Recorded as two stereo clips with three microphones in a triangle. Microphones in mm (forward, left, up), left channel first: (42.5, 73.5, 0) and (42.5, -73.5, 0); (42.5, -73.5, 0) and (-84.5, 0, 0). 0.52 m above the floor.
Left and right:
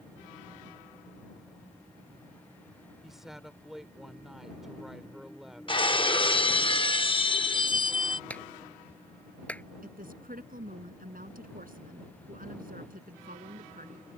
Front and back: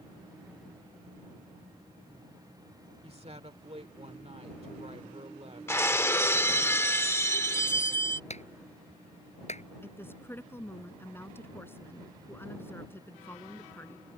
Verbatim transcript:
He sat up late one night to write her letter. At this critical moment, a mounted horseman, who unobserved had been following the party,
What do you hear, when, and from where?
3.0 s a woman speaking: 175° right
5.7 s breaking glass: 40° left
8.3 s a clap: 10° left
9.8 s a woman speaking: 105° right